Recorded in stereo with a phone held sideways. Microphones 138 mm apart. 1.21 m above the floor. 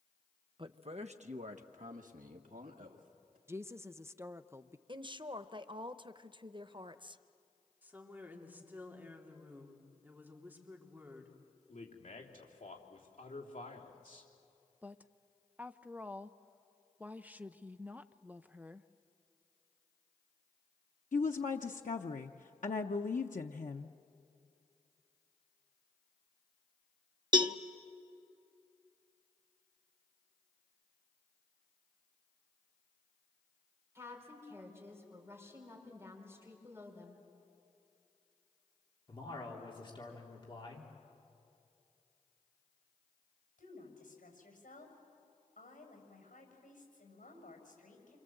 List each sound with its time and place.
0.6 s a man speaking: 35° right (ahead or behind), 0.6 m; by 3.4 s 75° right (ahead or behind), 2 m
3.5 s a woman speaking: 15° right (ahead or behind), 0.6 m
4.9 s a woman speaking: 35° right (ahead or behind), 0.7 m
7.8 s a woman speaking: 15° right (ahead or behind), 3 m
11.7 s a man speaking: 70° left (ahead or behind), 3.5 m
14.8 s a woman speaking: 10° right (ahead or behind), 0.5 m
21.1 s a woman speaking: 65° left (ahead or behind), 0.7 m
27.3 s a cowbell: 35° right (ahead or behind), 0.7 m
34.0 s a woman speaking: 20° right (ahead or behind), 5 m
39.1 s a man speaking: 35° left (ahead or behind), 3.5 m
43.6 s a woman speaking: 85° left, 6.5 m